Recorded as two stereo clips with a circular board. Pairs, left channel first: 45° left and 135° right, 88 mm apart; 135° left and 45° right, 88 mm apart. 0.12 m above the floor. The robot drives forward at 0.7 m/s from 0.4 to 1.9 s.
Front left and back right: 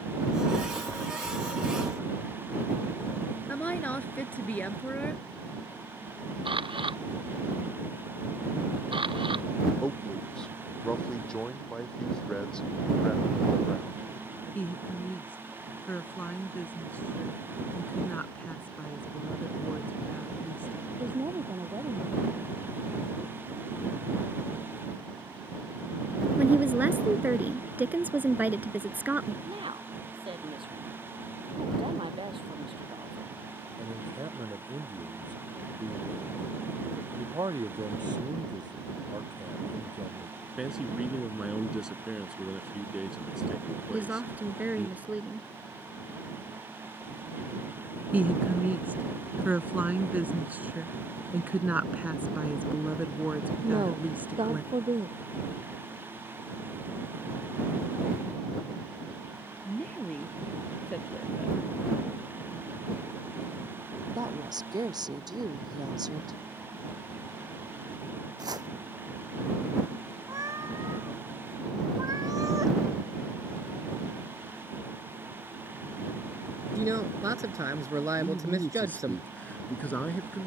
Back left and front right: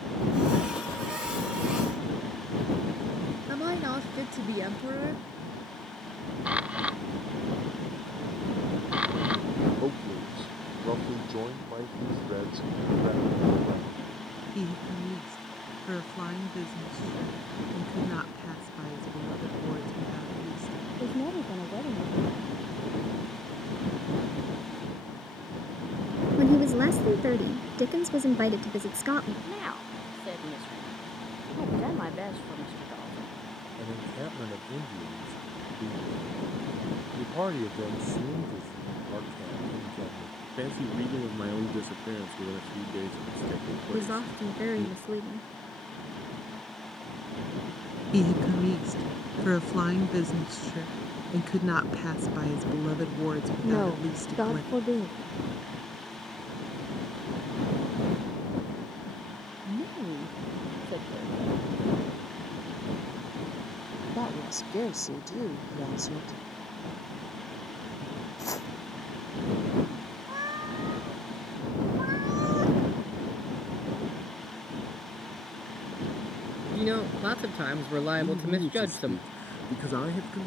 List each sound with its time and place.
0.6 s a thud: 165° left; by 2.4 s 170° left
3.5 s a woman speaking: 20° right
6.5 s a camera shutter: 120° right
9.8 s a man speaking: 35° right
14.6 s a woman speaking: 65° left
20.9 s a woman speaking: 155° right
26.4 s a woman speaking: 80° right
29.4 s a woman speaking: 125° right
33.8 s a man speaking: 100° right
40.6 s a man speaking: 65° right
43.9 s a woman speaking: 80° right
48.1 s a woman speaking: 135° right
53.6 s a woman speaking: 135° right
59.6 s a woman speaking: 30° right
64.2 s a woman speaking: 175° right
68.4 s chopping: 175° right
70.3 s a cat meowing: 90° right
76.8 s a man speaking: 110° right
78.2 s a man speaking: 100° left